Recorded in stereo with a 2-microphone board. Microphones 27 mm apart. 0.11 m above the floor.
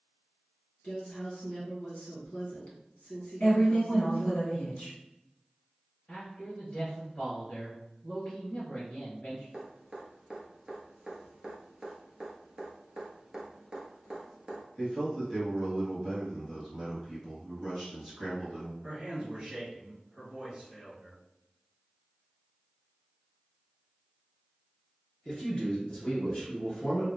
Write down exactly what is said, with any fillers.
Everything went on for the age. After the death of Balder, Loki never again ventured. They felt that they were a little better than those meadow people who rushed and scrambled and Her hands were shaking. Her voice failed her. If you do as we wish, we will form a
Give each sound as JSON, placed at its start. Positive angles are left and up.
{"t": 0.8, "sound": "a woman speaking", "side_deg": 50, "distance_m": 2.0}
{"t": 3.4, "sound": "a woman speaking", "side_deg": 40, "distance_m": 2.0}
{"t": 6.1, "sound": "a man speaking", "side_deg": 30, "distance_m": 1.8}
{"t": 9.5, "sound": "dripping", "side_deg": -30, "distance_m": 1.1}
{"t": 14.8, "sound": "a man speaking", "side_deg": 0, "distance_m": 1.7}
{"t": 18.8, "sound": "a man speaking", "side_deg": -30, "distance_m": 1.6}
{"t": 25.2, "sound": "a man speaking", "side_deg": 30, "distance_m": 1.9}